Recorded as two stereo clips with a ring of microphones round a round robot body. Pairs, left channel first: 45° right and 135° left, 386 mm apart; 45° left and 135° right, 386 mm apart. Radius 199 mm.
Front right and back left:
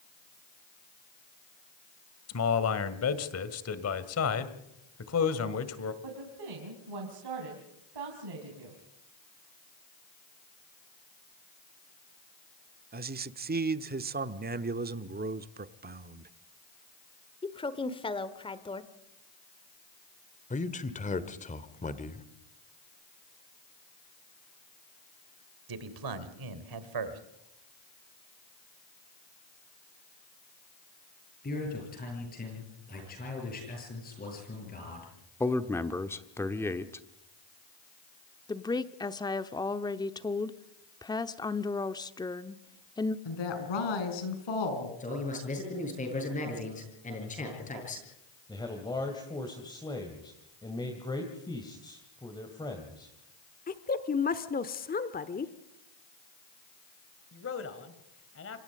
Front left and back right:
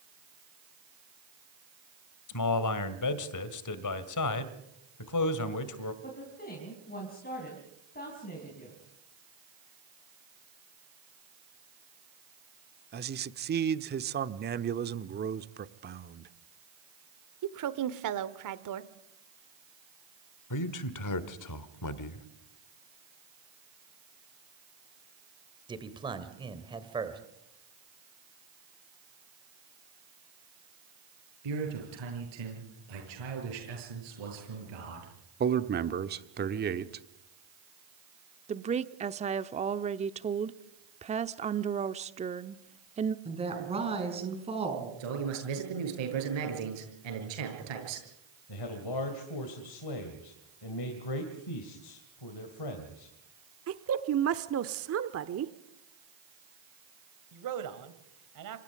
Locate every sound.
2.3 s a man speaking: 5° left, 2.0 m
6.0 s a woman speaking: 110° left, 4 m
12.9 s a man speaking: straight behind, 1.0 m
17.4 s a woman speaking: 120° right, 1.4 m
20.5 s a man speaking: 20° left, 1.7 m
25.7 s a man speaking: 150° left, 2.5 m
31.4 s a man speaking: 115° right, 8 m
35.4 s a man speaking: 120° right, 1.2 m
38.5 s a woman speaking: 105° right, 0.9 m
43.2 s a woman speaking: 60° right, 5.5 m
45.0 s a man speaking: 115° right, 8.5 m
48.5 s a man speaking: 35° left, 2.5 m
53.7 s a woman speaking: 100° right, 1.1 m
57.3 s a man speaking: 100° right, 3 m